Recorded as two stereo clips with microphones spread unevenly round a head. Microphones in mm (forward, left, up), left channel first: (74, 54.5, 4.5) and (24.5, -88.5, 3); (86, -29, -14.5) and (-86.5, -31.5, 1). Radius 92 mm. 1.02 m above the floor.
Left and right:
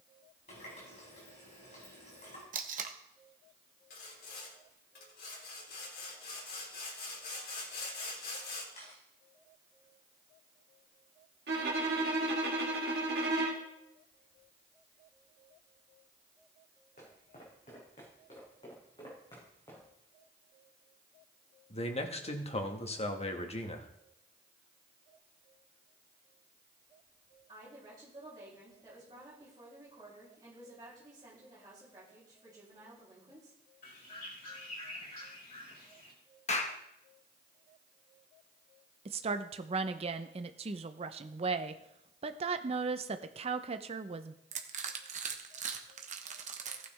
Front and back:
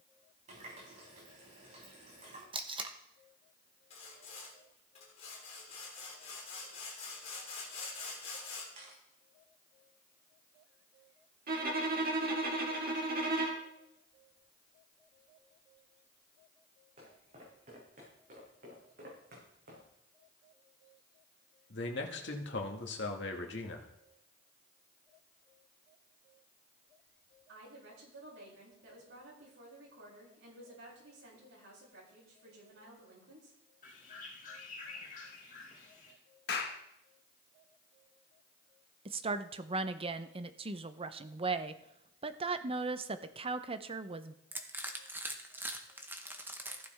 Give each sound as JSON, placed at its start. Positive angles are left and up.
{"t": 0.5, "sound": "a running tap", "azimuth_deg": 125, "distance_m": 4.5}
{"t": 2.5, "sound": "tape being pulled", "azimuth_deg": -120, "distance_m": 1.0}
{"t": 3.9, "sound": "sawing", "azimuth_deg": 60, "distance_m": 3.5}
{"t": 8.7, "sound": "a camera shutter", "azimuth_deg": 125, "distance_m": 4.5}
{"t": 11.5, "sound": "a violin", "azimuth_deg": -145, "distance_m": 2.0}
{"t": 17.0, "sound": "footsteps", "azimuth_deg": 125, "distance_m": 5.5}
{"t": 21.7, "sound": "a man speaking", "azimuth_deg": 25, "distance_m": 1.6}
{"t": 27.5, "sound": "a woman speaking", "azimuth_deg": 180, "distance_m": 7.0}
{"t": 33.8, "sound": "a bird", "azimuth_deg": 50, "distance_m": 4.0}
{"t": 36.5, "sound": "a clap", "azimuth_deg": 30, "distance_m": 1.3}
{"t": 39.0, "sound": "a woman speaking", "azimuth_deg": -130, "distance_m": 0.7}
{"t": 44.5, "sound": "crushing", "azimuth_deg": -100, "distance_m": 1.2}